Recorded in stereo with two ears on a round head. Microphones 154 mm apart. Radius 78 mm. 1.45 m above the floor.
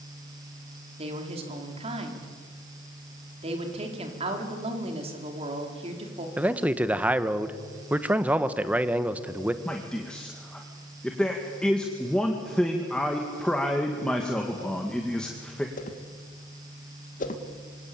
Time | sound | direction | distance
1.0 | a woman speaking | 35° right (ahead or behind) | 4.5 m
6.4 | a man speaking | 10° right (ahead or behind) | 1.2 m
9.7 | a man speaking | 5° left (ahead or behind) | 2 m
15.8 | a whoosh | 45° left (ahead or behind) | 2 m